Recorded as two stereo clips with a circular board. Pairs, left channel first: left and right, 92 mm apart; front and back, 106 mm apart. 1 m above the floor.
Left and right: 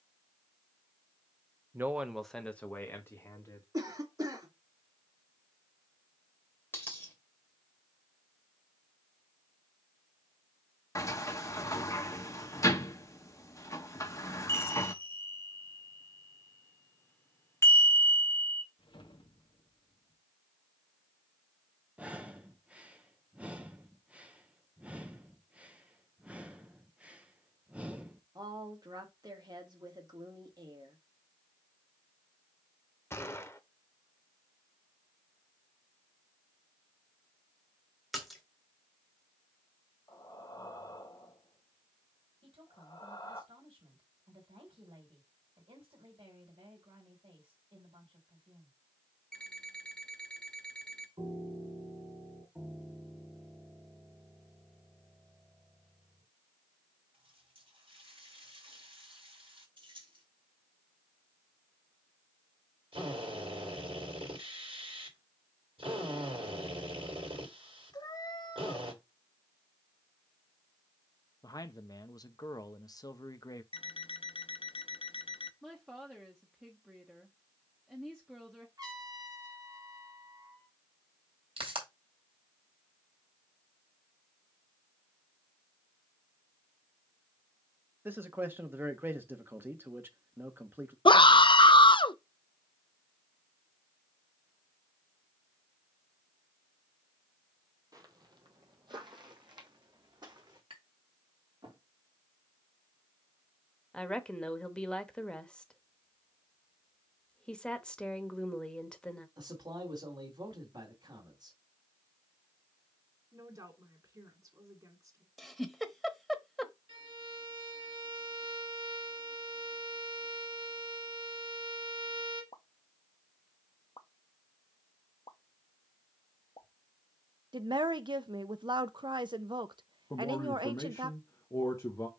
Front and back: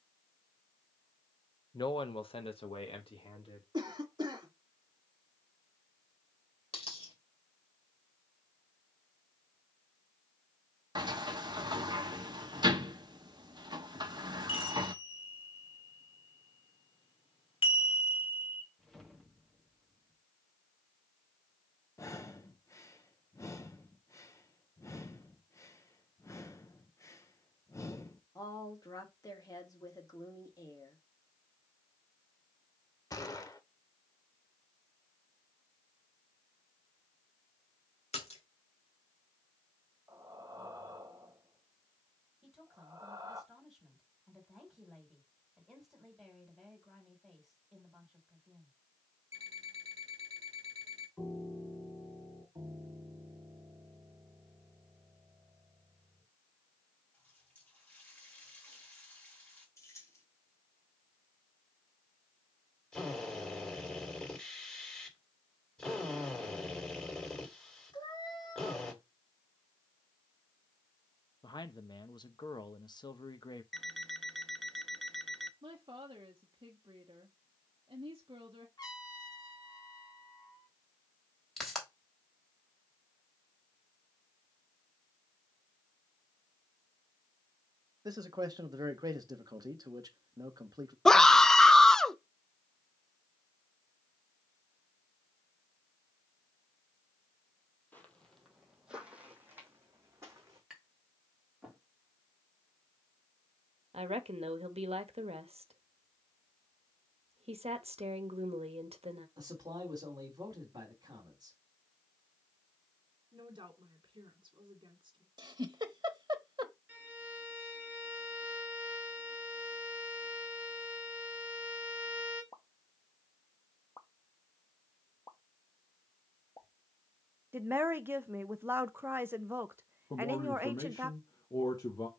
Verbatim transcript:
No one will send us away empty-handed. All dropped their heads with a gloomy air. He took hold in astonishment and a thank you, lady, and instantly buried a very grimy face in the bunch of perfume. Behind the man was a girl in a silvery gray. My father is a pig breeder, and these girls are... This is a question of the very greatest difficulty, to which no complete... I reckon, though, he'll be like the rest. He sat staring gloomily into the night. The supply was only voted by the Commons. No doubt my appearance was against me. Did Mary give me, with loud cries invoked, and in your ancient... Or to...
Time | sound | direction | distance
1.7 | a man speaking | 35° right | 0.6 m
3.7 | a cough | 135° right | 3 m
6.7 | a dropped coin | 20° left | 2 m
10.9 | a sliding door | 140° left | 0.8 m
14.5 | a chime | 30° left | 1.4 m
18.8 | a whoosh | 90° left | 1.3 m
22.0 | breathing | 25° right | 0.8 m
28.4 | a woman speaking | 55° right | 1.9 m
33.1 | a gunshot | 40° left | 0.8 m
38.1 | a splash | straight ahead | 2.0 m
40.1 | breathing | 125° left | 1.2 m
42.4 | a woman speaking | 90° right | 3 m
49.3 | an alarm clock | 10° left | 1.7 m
51.2 | a piano | 75° right | 3 m
52.5 | a piano | 160° right | 1.1 m
57.1 | a running tap | 75° right | 3 m
59.8 | keys jangling | 60° right | 1.5 m
62.9 | a drill | 80° right | 3 m
67.9 | a cat meowing | 45° left | 1.4 m
71.4 | a man speaking | 45° left | 0.8 m
73.7 | an alarm clock | 90° left | 0.6 m
75.6 | a woman speaking | 170° right | 0.9 m
78.8 | a trumpet | 50° right | 1.9 m
81.6 | a pop | 85° right | 3 m
88.0 | a man speaking | 150° right | 1.0 m
91.0 | a scream | 85° left | 0.5 m
97.9 | footsteps | 65° right | 1.4 m
100.7 | tapping | 95° right | 2.5 m
103.9 | a woman speaking | 170° left | 1.0 m
109.4 | a man speaking | 130° right | 2.5 m
113.3 | a woman speaking | 140° right | 2.5 m
115.4 | a giggle | straight behind | 0.9 m
116.9 | a violin | 105° right | 3 m
122.5 | a pop | 60° left | 0.8 m
127.5 | a woman speaking | 115° right | 0.6 m
130.1 | a man speaking | 40° left | 1.1 m